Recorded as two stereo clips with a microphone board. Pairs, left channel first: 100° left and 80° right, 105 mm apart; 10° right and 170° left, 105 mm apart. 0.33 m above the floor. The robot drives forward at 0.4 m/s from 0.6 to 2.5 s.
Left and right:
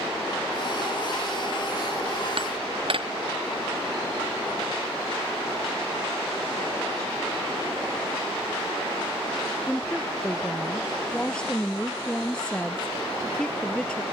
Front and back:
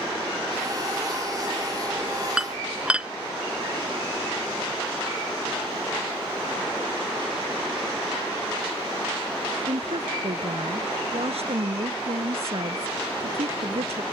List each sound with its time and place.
2.4 s dishes clattering: 110° right
9.7 s a woman speaking: straight behind